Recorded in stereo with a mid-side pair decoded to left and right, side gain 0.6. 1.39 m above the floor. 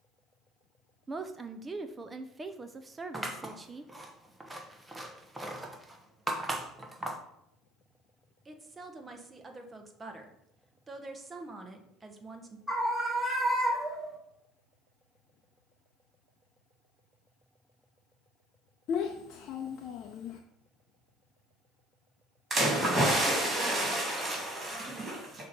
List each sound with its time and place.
1.1 s a woman speaking: 20° right, 0.5 m
3.1 s scissors: 15° right, 0.9 m
8.4 s a woman speaking: 25° right, 1.1 m
12.7 s a scream: 15° right, 3 m
18.9 s a child speaking: 55° left, 0.6 m
22.5 s a splash: 30° right, 2.5 m